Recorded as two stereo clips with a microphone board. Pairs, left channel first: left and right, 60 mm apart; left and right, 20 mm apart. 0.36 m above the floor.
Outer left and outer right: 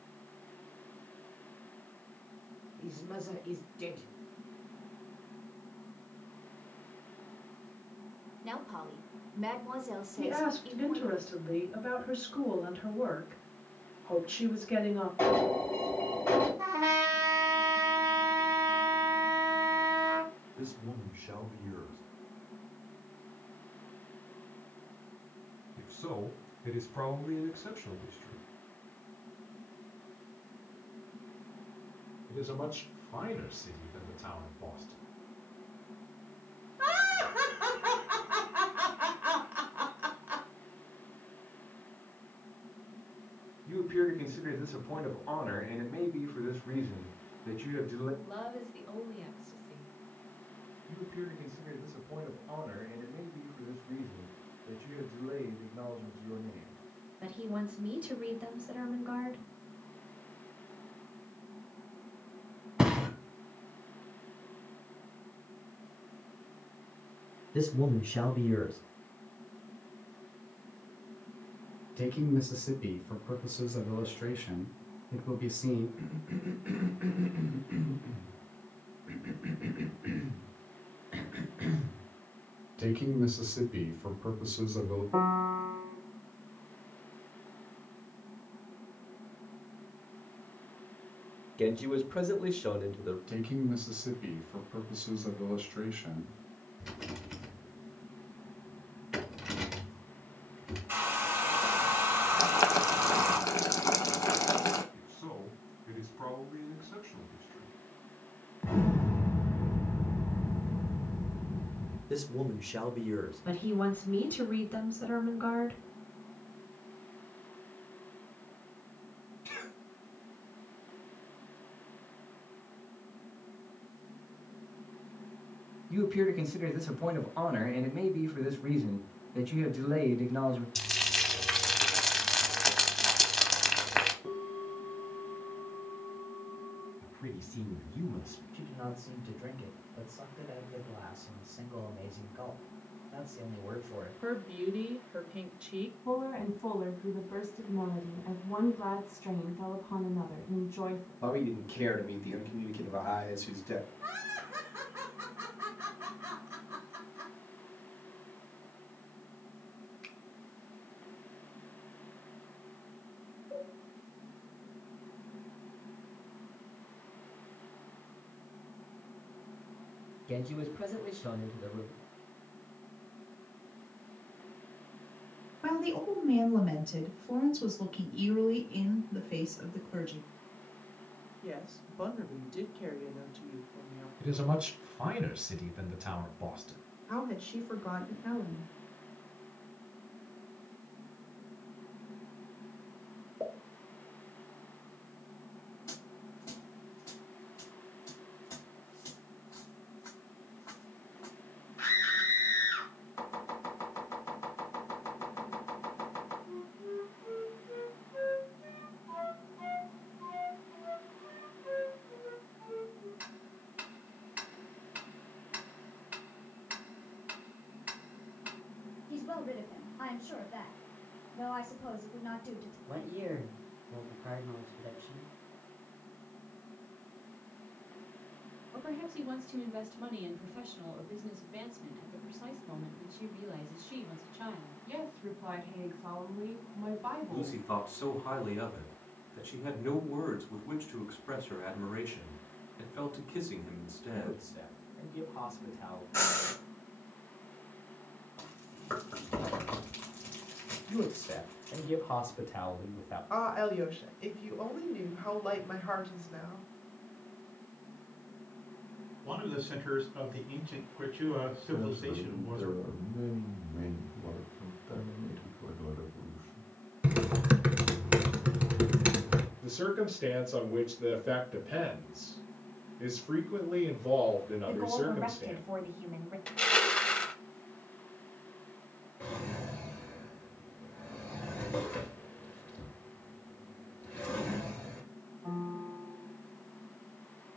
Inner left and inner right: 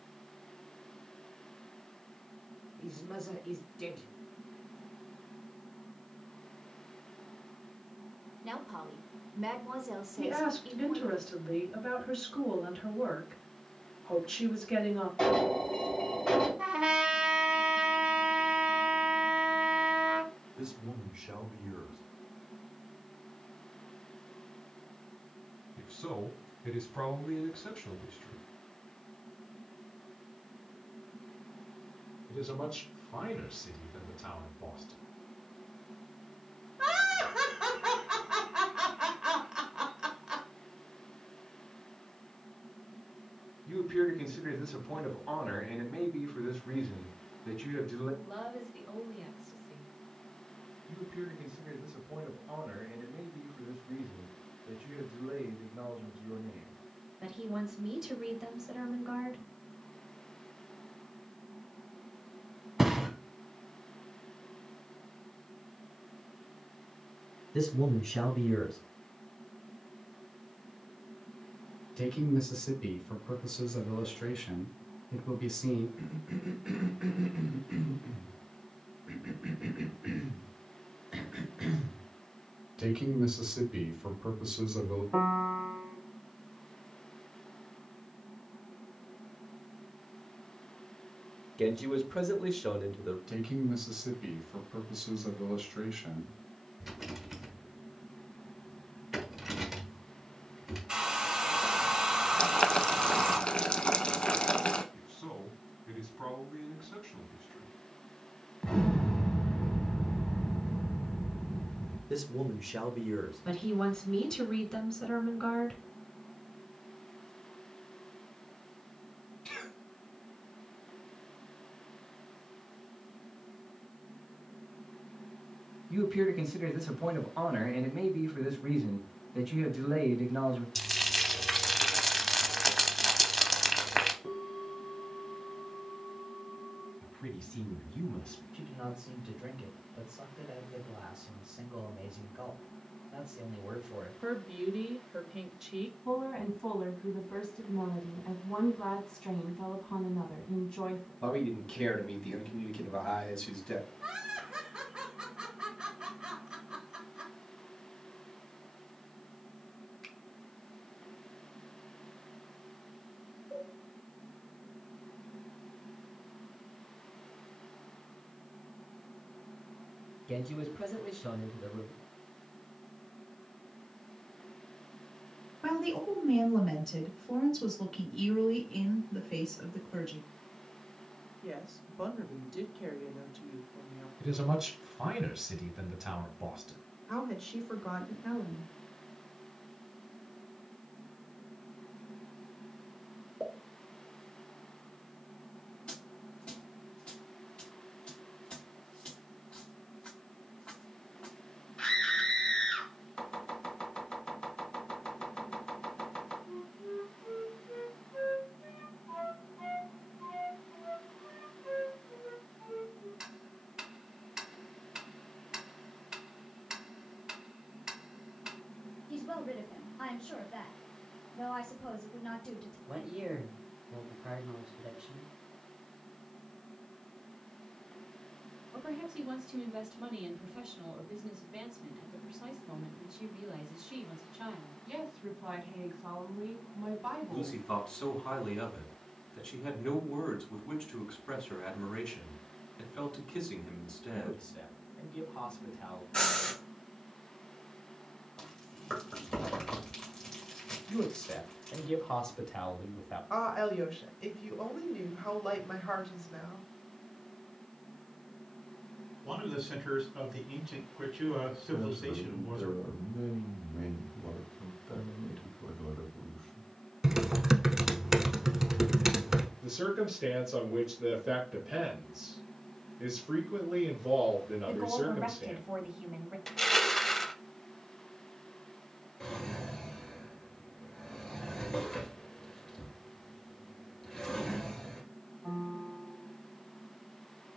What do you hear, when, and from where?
2.8 s a man speaking: 20° left (ahead or behind), 1.2 m
8.4 s a woman speaking: 10° right (ahead or behind), 0.9 m
10.2 s a woman speaking: 25° left (ahead or behind), 2.5 m
15.2 s an alarm: 40° left (ahead or behind), 2.5 m
16.6 s a trumpet: 75° right (ahead or behind), 1.1 m
20.6 s a man speaking: 40° right (ahead or behind), 1.5 m
25.8 s a man speaking: 55° left (ahead or behind), 2.5 m
32.3 s a man speaking: 45° left (ahead or behind), 3 m
36.8 s laughter: 35° right (ahead or behind), 1.5 m
43.7 s a man speaking: 35° left (ahead or behind), 2.5 m
48.2 s a woman speaking: 10° left (ahead or behind), 1.2 m
50.9 s a man speaking: 50° right (ahead or behind), 1.3 m
57.2 s a woman speaking: 25° right (ahead or behind), 1.3 m
62.8 s a thud: 15° right (ahead or behind), 1.0 m
67.5 s a man speaking: 30° left (ahead or behind), 1.5 m
72.0 s a man speaking: 35° left (ahead or behind), 1.7 m
76.0 s a cough: 30° right (ahead or behind), 1.6 m
82.8 s a man speaking: 35° right (ahead or behind), 1.4 m
85.1 s a piano: 60° right (ahead or behind), 0.7 m
91.6 s a man speaking: 20° left (ahead or behind), 0.8 m
93.3 s a man speaking: 20° right (ahead or behind), 1.5 m
96.8 s a rattle: 10° right (ahead or behind), 1.2 m
100.9 s a hair dryer: 45° right (ahead or behind), 1.1 m
102.4 s boiling: 75° left (ahead or behind), 0.6 m
104.9 s a man speaking: 45° left (ahead or behind), 3 m
108.6 s an explosion: 45° left (ahead or behind), 0.8 m
112.1 s a man speaking: centre (ahead or behind), 1.0 m
113.5 s a woman speaking: 35° left (ahead or behind), 1.8 m
119.5 s a cough: 45° left (ahead or behind), 3 m
125.9 s a man speaking: 5° right (ahead or behind), 1.8 m
130.8 s frying: 10° left (ahead or behind), 0.6 m
134.2 s a bell: 10° left (ahead or behind), 1.2 m
137.0 s a woman speaking: 60° left (ahead or behind), 2.5 m
138.5 s a man speaking: 30° right (ahead or behind), 1.5 m
144.2 s a woman speaking: 20° right (ahead or behind), 0.8 m
146.1 s a woman speaking: 50° left (ahead or behind), 3 m
151.2 s a man speaking: 55° left (ahead or behind), 2.0 m
154.0 s laughter: 50° right (ahead or behind), 1.2 m
160.0 s a finger snap: 15° left (ahead or behind), 1.1 m
163.5 s a cowbell: 25° left (ahead or behind), 1.9 m
170.3 s a man speaking: 20° left (ahead or behind), 1.5 m
175.6 s a woman speaking: 25° left (ahead or behind), 1.5 m
181.4 s a woman speaking: 10° left (ahead or behind), 0.8 m
184.2 s a man speaking: 20° right (ahead or behind), 1.2 m
187.1 s a woman speaking: 20° left (ahead or behind), 1.3 m
193.4 s a pop: 50° right (ahead or behind), 1.4 m
195.9 s a dropped coin: 80° left, 1.9 m
201.8 s a scream: 55° left (ahead or behind), 1.7 m
203.2 s chopping: 60° left (ahead or behind), 2.5 m
206.4 s a flute: 10° left (ahead or behind), 1.6 m
213.2 s ticking: 30° right (ahead or behind), 0.6 m
219.1 s a woman speaking: 50° left (ahead or behind), 1.3 m
222.9 s a man speaking: 45° right (ahead or behind), 1.9 m
228.7 s a woman speaking: 30° right (ahead or behind), 1.2 m
234.9 s a woman speaking: 30° right (ahead or behind), 2 m
237.3 s a man speaking: 45° left (ahead or behind), 2.5 m
244.1 s a man speaking: 65° left (ahead or behind), 2 m
246.1 s breathing: 60° left (ahead or behind), 3 m
248.4 s chewing: 40° left (ahead or behind), 1.9 m
250.9 s a man speaking: 45° left (ahead or behind), 1.2 m
253.3 s a woman speaking: 20° left (ahead or behind), 1.2 m
259.2 s a man speaking: 25° right (ahead or behind), 2.5 m
261.7 s a man speaking: 40° left (ahead or behind), 3 m
267.0 s typing on a keyboard: 25° right (ahead or behind), 0.7 m
269.6 s a man speaking: 15° right (ahead or behind), 1.4 m
274.7 s a woman speaking: 40° right (ahead or behind), 1.6 m
276.5 s crushing: 20° left (ahead or behind), 0.6 m
279.2 s a drawer: 35° left (ahead or behind), 1.9 m
285.4 s a piano: 45° right (ahead or behind), 2 m